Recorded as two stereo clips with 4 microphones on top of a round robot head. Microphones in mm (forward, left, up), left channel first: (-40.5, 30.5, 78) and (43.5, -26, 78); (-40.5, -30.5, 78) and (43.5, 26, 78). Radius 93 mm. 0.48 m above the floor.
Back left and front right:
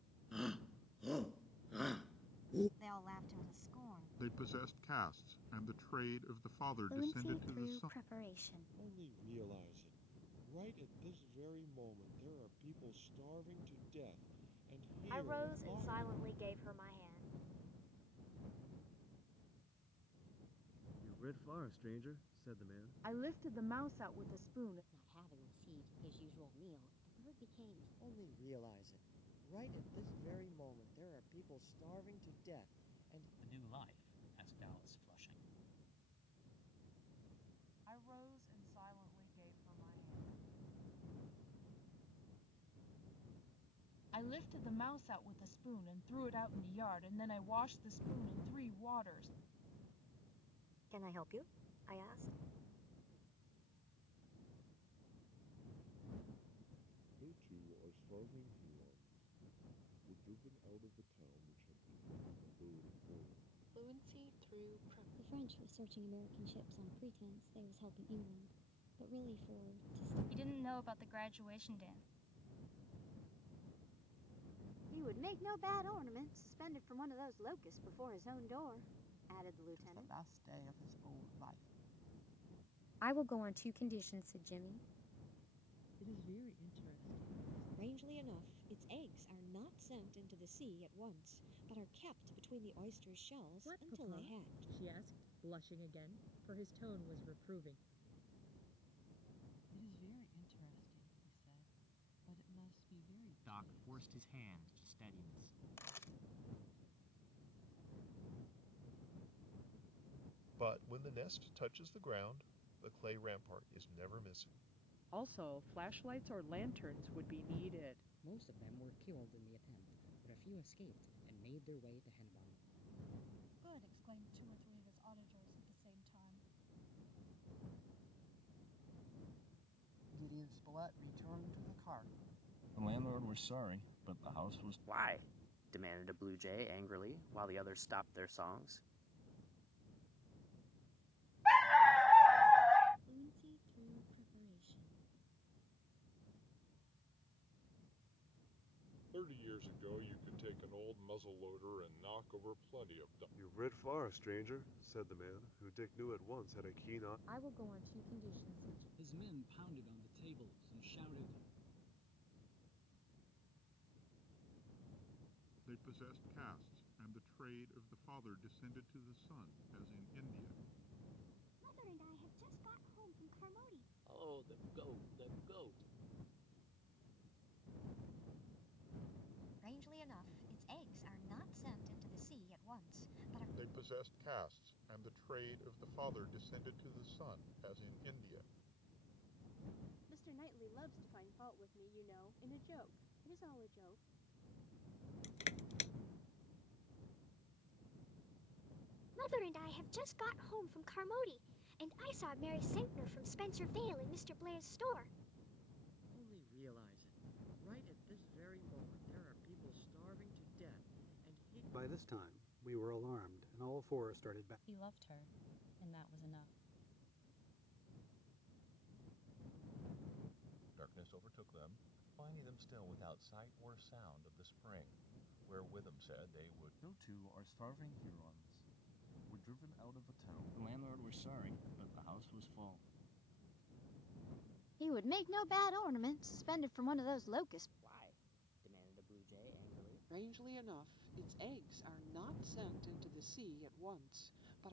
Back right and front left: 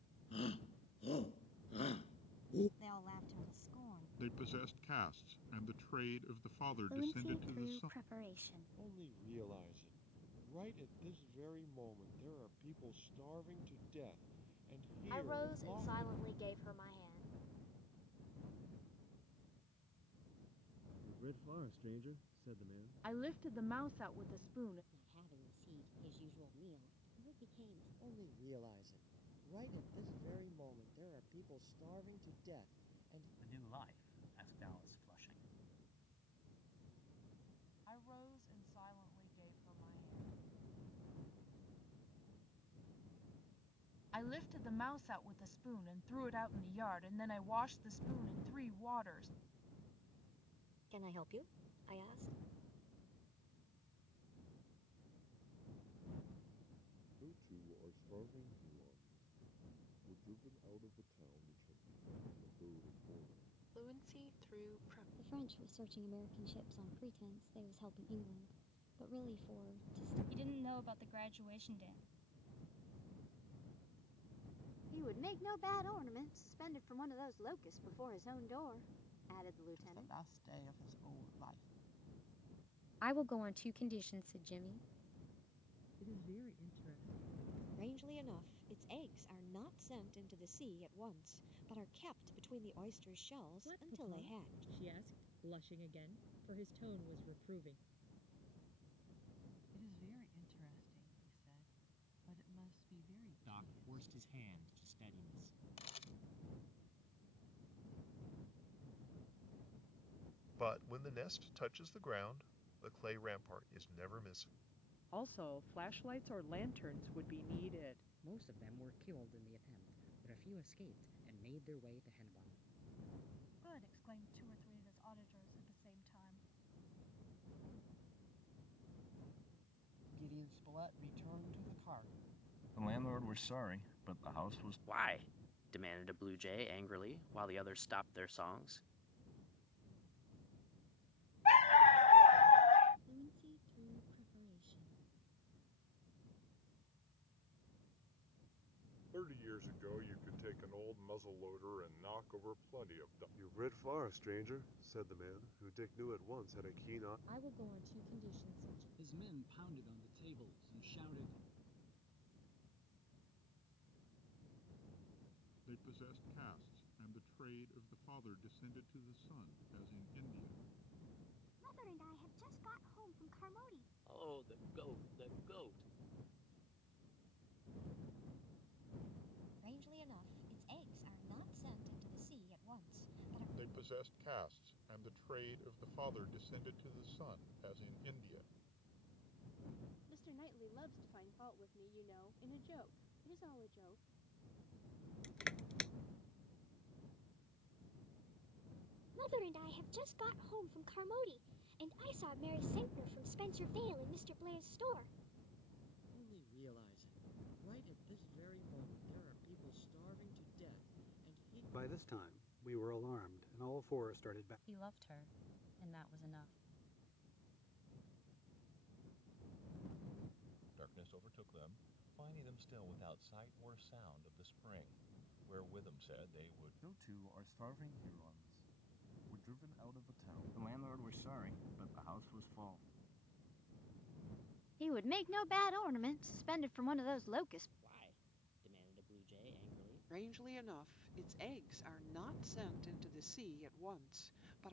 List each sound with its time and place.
0.3 s a shout: 120° right; by 2.7 s 125° right
2.8 s a woman speaking: 125° right
4.2 s a man speaking: 155° right
6.9 s a woman speaking: 90° left
8.8 s a man speaking: 45° right
15.1 s a woman speaking: 100° right
21.0 s a man speaking: 55° left
23.0 s a woman speaking: 25° right
24.9 s a woman speaking: 45° left
28.0 s a man speaking: 85° left
33.4 s a man speaking: 145° left
37.9 s a woman speaking: 95° right
44.1 s a woman speaking: 125° left
50.9 s a woman speaking: 30° left
57.2 s a man speaking: 20° right
63.8 s a woman speaking: 55° right
65.2 s a woman speaking: 50° right
70.3 s a woman speaking: 45° left
74.9 s a woman speaking: 90° right
79.7 s a woman speaking: 95° right
83.0 s a woman speaking: 155° left
86.0 s a woman speaking: 145° left
87.8 s a woman speaking: 50° right
93.7 s a woman speaking: 20° left
99.7 s a woman speaking: 115° left
103.5 s a man speaking: 45° left
105.8 s a camera shutter: 150° right
110.6 s a man speaking: 50° right
115.1 s a woman speaking: 90° right
118.2 s a man speaking: 115° left
123.6 s a woman speaking: 70° right
130.2 s a man speaking: 20° left
132.8 s a man speaking: 65° right
134.9 s a man speaking: 65° right
141.4 s a dog barking: 125° right
143.1 s a woman speaking: 5° right
149.1 s a man speaking: 25° right
153.4 s a man speaking: 90° left
157.3 s a woman speaking: 40° left
159.0 s a man speaking: 5° right
165.7 s a man speaking: 120° right
171.6 s a woman speaking: 55° right
174.1 s a man speaking: 65° right
179.6 s a woman speaking: 60° left
183.6 s a man speaking: 5° left
190.1 s a woman speaking: 170° right
195.2 s crushing: 130° left
199.2 s a woman speaking: 55° left
206.1 s a man speaking: 110° right
211.7 s a man speaking: 85° right
214.7 s a woman speaking: 125° left
220.8 s a man speaking: 10° left
226.8 s a man speaking: 95° left
230.6 s a man speaking: 35° right
234.8 s a woman speaking: 145° left
237.8 s a man speaking: 25° left
240.1 s a woman speaking: 50° right